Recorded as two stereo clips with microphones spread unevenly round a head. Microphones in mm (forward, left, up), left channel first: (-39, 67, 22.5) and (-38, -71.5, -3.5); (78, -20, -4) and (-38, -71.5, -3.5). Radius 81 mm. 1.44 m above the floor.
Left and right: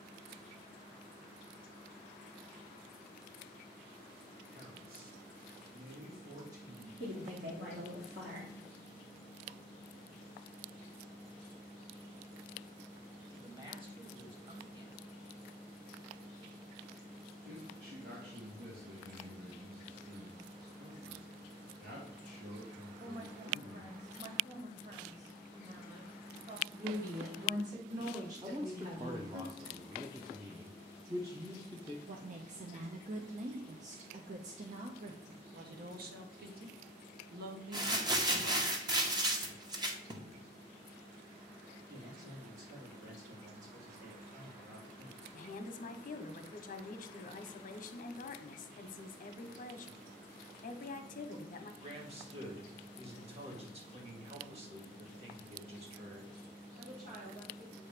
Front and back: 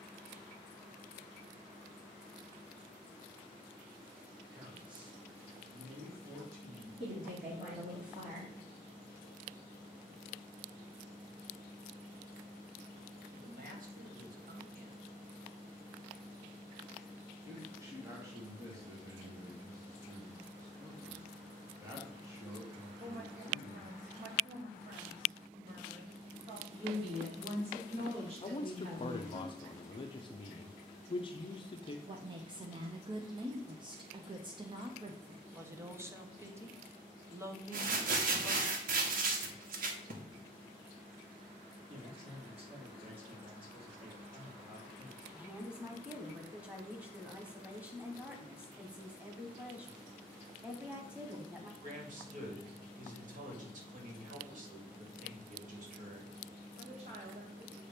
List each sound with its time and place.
4.5 s a man speaking: 95° right, 2.5 m; by 6.9 s 120° right, 3.5 m
7.0 s a woman speaking: 110° right, 3 m
13.3 s a man speaking: 140° right, 2 m
17.4 s a man speaking: 90° right, 1.6 m
23.0 s a woman speaking: 130° right, 2.5 m
26.7 s a woman speaking: 120° right, 3.5 m
28.4 s a man speaking: 25° right, 0.6 m
32.1 s a woman speaking: 105° right, 0.7 m
35.5 s a woman speaking: 85° right, 1.3 m
37.7 s crumpling: 145° right, 1.2 m
41.9 s a man speaking: 115° right, 3.5 m
45.4 s a woman speaking: 120° left, 0.9 m
51.8 s a man speaking: 135° right, 2.5 m
56.8 s a woman speaking: 120° right, 1.2 m